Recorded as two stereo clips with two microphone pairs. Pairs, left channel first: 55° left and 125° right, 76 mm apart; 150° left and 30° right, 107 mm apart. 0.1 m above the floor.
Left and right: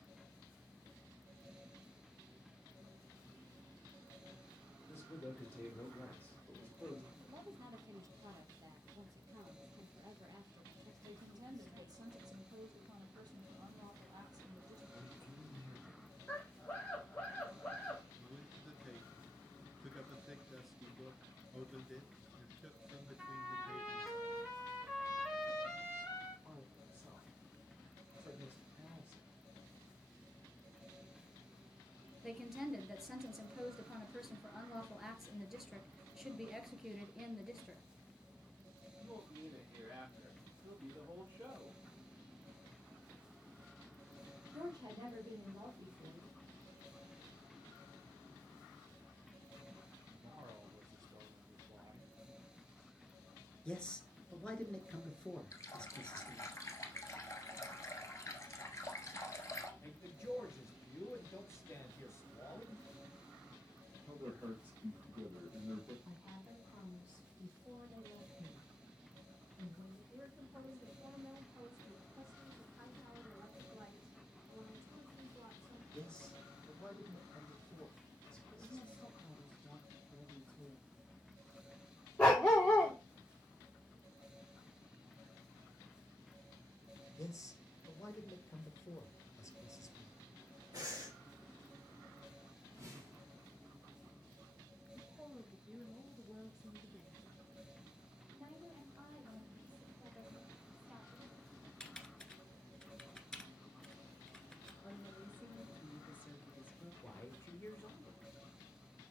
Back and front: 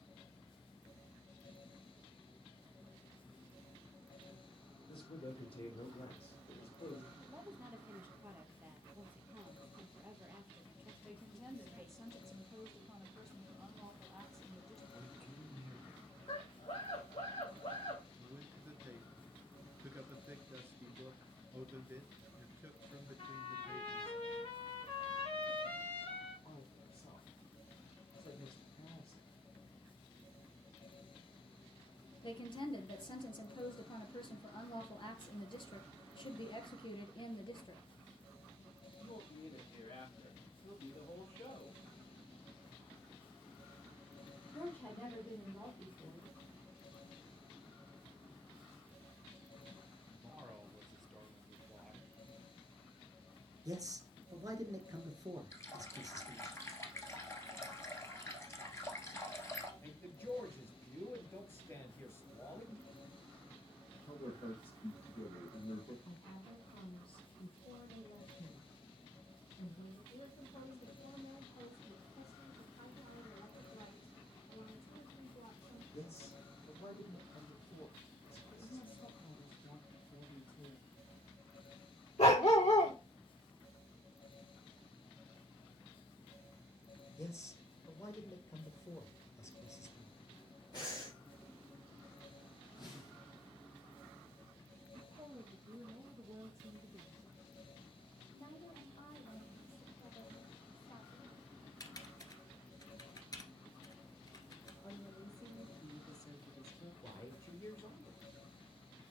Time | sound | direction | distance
4.9 | a man speaking | 120° left | 3 m
7.2 | a woman speaking | 100° right | 1.9 m
11.0 | a woman speaking | 125° right | 3 m
14.9 | a man speaking | 125° right | 3 m
16.3 | a scream | 125° left | 4 m
18.2 | a man speaking | 40° right | 1.1 m
23.2 | a trumpet | 165° left | 4 m
26.4 | a woman speaking | straight behind | 5 m
32.2 | a woman speaking | 155° left | 1.8 m
39.0 | a man speaking | 170° left | 5 m
44.5 | a woman speaking | 140° right | 3 m
50.1 | a man speaking | 125° right | 1.9 m
53.6 | a man speaking | 15° right | 1.7 m
55.5 | a running tap | 90° left | 1.3 m
59.8 | a man speaking | 90° left | 2.5 m
64.1 | a man speaking | 165° left | 5 m
66.0 | a woman speaking | 170° left | 4.5 m
70.1 | a woman speaking | 160° left | 5 m
75.9 | a man speaking | 135° left | 4 m
78.5 | a woman speaking | 130° left | 2 m
82.2 | a dog barking | 135° left | 4.5 m
87.2 | a man speaking | 90° left | 1.7 m
90.7 | breathing | 165° right | 3 m
92.7 | a whoosh | 165° right | 3.5 m
95.0 | a woman speaking | 50° right | 1.8 m
98.3 | a woman speaking | 165° left | 3.5 m
101.8 | typing on a keyboard | 130° left | 1.2 m
104.8 | a woman speaking | 110° left | 2.0 m
107.0 | a man speaking | 105° left | 2.5 m